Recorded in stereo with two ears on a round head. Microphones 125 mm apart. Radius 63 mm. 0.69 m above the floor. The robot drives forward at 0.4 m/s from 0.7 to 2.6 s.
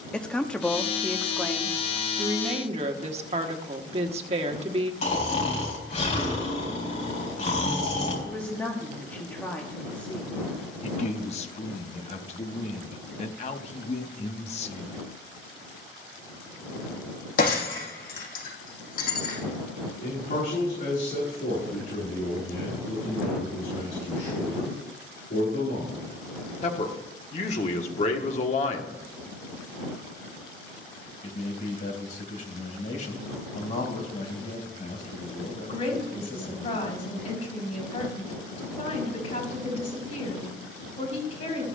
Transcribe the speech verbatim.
"It's comfortable," he exclaimed. The remainder of this article bids fair to be... There was nothing she tried to conceal. It gave a spring up to the wind, and out he went in the sea. In parcels as set forth, returned the old man, looking over his master's shoulder toward the lawn. Pepper, usually as brave as a lion. It may be that it's sufficient imagination. A novelist might have passed through the world. Great was his surprise on entering the apartment to find the captive had disappeared, for he carried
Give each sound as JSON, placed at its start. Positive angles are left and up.
{"t": 0.1, "sound": "a woman speaking", "side_deg": 5, "distance_m": 0.8}
{"t": 2.2, "sound": "a woman speaking", "side_deg": -50, "distance_m": 1.2}
{"t": 5.0, "sound": "snoring", "side_deg": 50, "distance_m": 4.0}
{"t": 8.2, "sound": "a woman speaking", "side_deg": 10, "distance_m": 1.4}
{"t": 10.8, "sound": "a man speaking", "side_deg": 50, "distance_m": 0.9}
{"t": 17.4, "sound": "breaking glass", "side_deg": 70, "distance_m": 5.0}
{"t": 20.0, "sound": "a man speaking", "side_deg": 75, "distance_m": 7.0}
{"t": 26.6, "sound": "a man speaking", "side_deg": 50, "distance_m": 1.3}
{"t": 31.2, "sound": "a man speaking", "side_deg": 55, "distance_m": 3.0}
{"t": 35.7, "sound": "a woman speaking", "side_deg": 45, "distance_m": 5.0}